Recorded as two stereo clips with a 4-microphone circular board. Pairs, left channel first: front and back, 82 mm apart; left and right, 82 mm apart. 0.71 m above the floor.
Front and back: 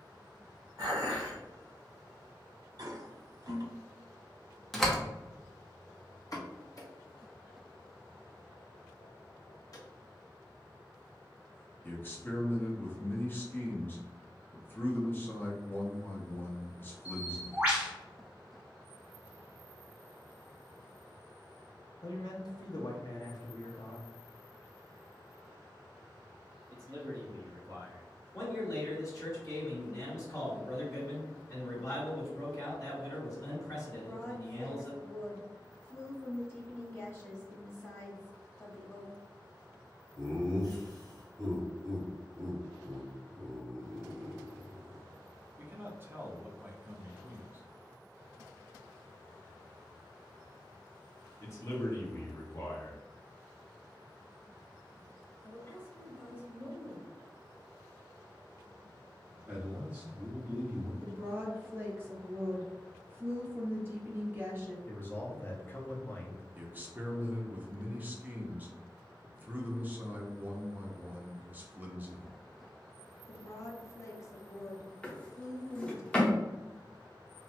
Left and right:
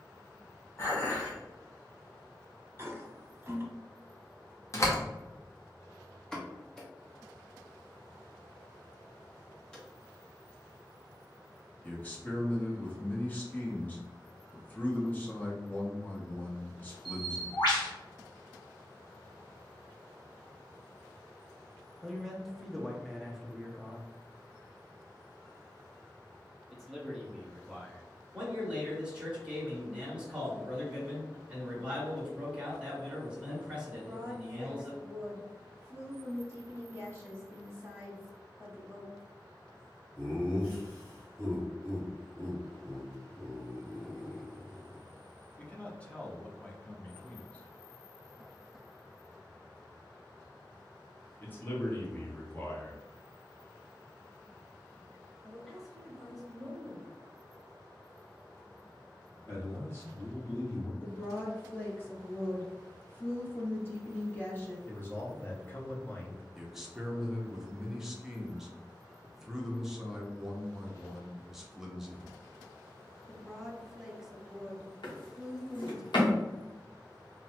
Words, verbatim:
He experimented with many schemes, but threw them aside one by one as flimsy. What do you meant to feed the white man after we are gone? It's liberty we require. One year later, this church gave a unanimous call to Brother Goodman, and the revival which broke out that winter was unprecedented in the annals of wood flew from the deepening gashes in the sides of the boat. Ooh. Ooh, ooh, ooh, ooh, ooh. We cannot tell what might come between us. It's liberty we require. I will ask for God's will. At last, we will believe you. The broad flakes of wood flew from the deepening gashes. They resolved that, come what might. He experimented with many schemes, threw them aside one by one as flimsy. The broad flakes of wood flew from the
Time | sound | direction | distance
0.8 | dishes clattering | 145° left | 1.6 m
2.8 | a toilet flushing | 150° right | 0.7 m
4.7 | a door slam | 85° left | 0.6 m
6.3 | a pop | 15° left | 0.9 m
11.8 | a man speaking | 40° left | 0.8 m
17.1 | a bird | 105° left | 1.1 m
22.0 | a man speaking | straight ahead | 0.7 m
26.7 | a man speaking | 175° left | 1.4 m
28.3 | a man speaking | 20° right | 1.6 m
33.9 | a woman speaking | 45° right | 1.2 m
40.1 | laughter | 160° left | 1.9 m
45.6 | a man speaking | 145° left | 0.6 m
51.4 | a man speaking | 35° left | 0.9 m
55.4 | a woman speaking | 5° right | 0.7 m
59.5 | a man speaking | 120° left | 1.1 m
61.0 | a woman speaking | 135° left | 0.9 m
64.9 | a man speaking | 45° left | 0.7 m
66.5 | a man speaking | 165° right | 0.5 m
73.3 | a woman speaking | 10° right | 0.6 m
75.0 | a drawer | 80° left | 0.8 m